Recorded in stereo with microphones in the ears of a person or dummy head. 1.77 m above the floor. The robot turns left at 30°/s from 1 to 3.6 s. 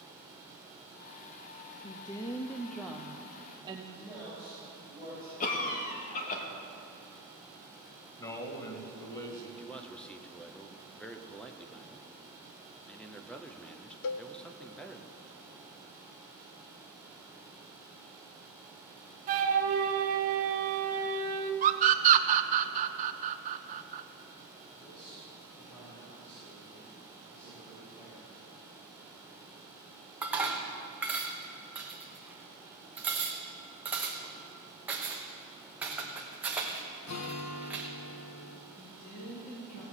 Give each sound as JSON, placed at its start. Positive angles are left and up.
{"t": 1.8, "sound": "a woman speaking", "azimuth_deg": 25, "distance_m": 0.7}
{"t": 3.9, "sound": "a man speaking", "side_deg": 0, "distance_m": 4.5}
{"t": 5.4, "sound": "a cough", "side_deg": 40, "distance_m": 1.9}
{"t": 8.2, "sound": "a man speaking", "side_deg": 25, "distance_m": 1.9}
{"t": 9.6, "sound": "a man speaking", "side_deg": 5, "distance_m": 0.9}
{"t": 14.0, "sound": "a cowbell", "side_deg": 70, "distance_m": 0.5}
{"t": 19.3, "sound": "a flute", "side_deg": -45, "distance_m": 0.7}
{"t": 21.6, "sound": "a scream", "side_deg": -40, "distance_m": 0.5}
{"t": 24.8, "sound": "a man speaking", "side_deg": 30, "distance_m": 4.5}
{"t": 30.2, "sound": "dishes clattering", "side_deg": -10, "distance_m": 1.1}
{"t": 37.1, "sound": "a guitar", "side_deg": 80, "distance_m": 1.2}
{"t": 38.8, "sound": "a woman speaking", "side_deg": 35, "distance_m": 3.0}